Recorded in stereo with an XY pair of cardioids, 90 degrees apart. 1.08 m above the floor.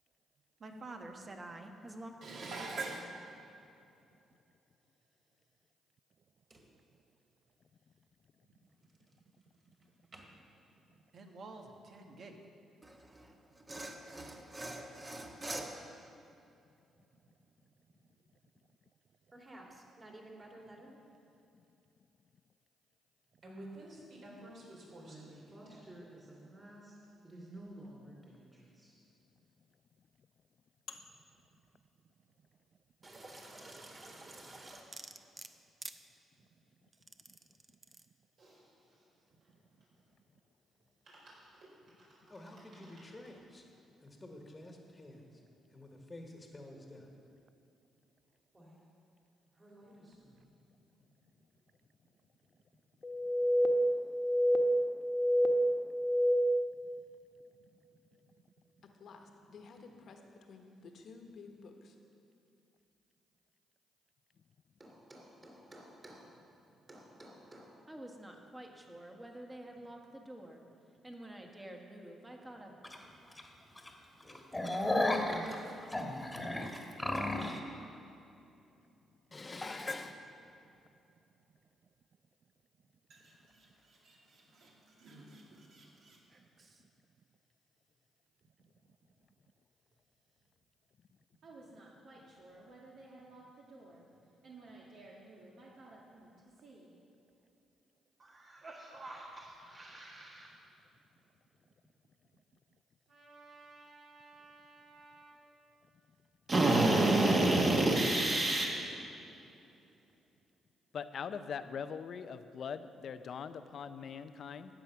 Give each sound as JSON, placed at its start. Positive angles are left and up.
{"t": 0.6, "sound": "a woman speaking", "azimuth_deg": -45, "distance_m": 1.4}
{"t": 2.2, "sound": "dishes clattering", "azimuth_deg": -60, "distance_m": 1.5}
{"t": 6.5, "sound": "a drawer", "azimuth_deg": -35, "distance_m": 2.0}
{"t": 11.1, "sound": "a man speaking", "azimuth_deg": -55, "distance_m": 1.5}
{"t": 12.8, "sound": "sawing", "azimuth_deg": -25, "distance_m": 1.3}
{"t": 19.3, "sound": "a woman speaking", "azimuth_deg": -30, "distance_m": 3.0}
{"t": 23.4, "sound": "a woman speaking", "azimuth_deg": -65, "distance_m": 4.0}
{"t": 25.1, "sound": "a woman speaking", "azimuth_deg": -15, "distance_m": 3.0}
{"t": 30.9, "sound": "dishes clattering", "azimuth_deg": 60, "distance_m": 0.8}
{"t": 33.0, "sound": "dripping", "azimuth_deg": -30, "distance_m": 1.7}
{"t": 34.9, "sound": "cutlery clinking", "azimuth_deg": -25, "distance_m": 0.6}
{"t": 38.4, "sound": "typing on a keyboard", "azimuth_deg": -65, "distance_m": 5.0}
{"t": 42.3, "sound": "a man speaking", "azimuth_deg": 20, "distance_m": 1.5}
{"t": 48.5, "sound": "a woman speaking", "azimuth_deg": -25, "distance_m": 3.0}
{"t": 53.0, "sound": "an alarm", "azimuth_deg": 30, "distance_m": 1.3}
{"t": 58.8, "sound": "a woman speaking", "azimuth_deg": 65, "distance_m": 1.4}
{"t": 64.8, "sound": "a thud", "azimuth_deg": -30, "distance_m": 3.0}
{"t": 67.9, "sound": "a woman speaking", "azimuth_deg": -15, "distance_m": 1.6}
{"t": 72.8, "sound": "chewing", "azimuth_deg": 10, "distance_m": 1.6}
{"t": 79.3, "sound": "dishes clattering", "azimuth_deg": 25, "distance_m": 0.8}
{"t": 83.1, "sound": "a bird", "azimuth_deg": -65, "distance_m": 2.0}
{"t": 86.3, "sound": "whispering", "azimuth_deg": -45, "distance_m": 1.7}
{"t": 91.4, "sound": "a woman speaking", "azimuth_deg": -65, "distance_m": 1.7}
{"t": 98.2, "sound": "a cough", "azimuth_deg": -35, "distance_m": 1.5}
{"t": 103.1, "sound": "a trumpet", "azimuth_deg": -65, "distance_m": 3.5}
{"t": 106.5, "sound": "a drill", "azimuth_deg": -35, "distance_m": 2.0}
{"t": 110.9, "sound": "a man speaking", "azimuth_deg": 60, "distance_m": 0.6}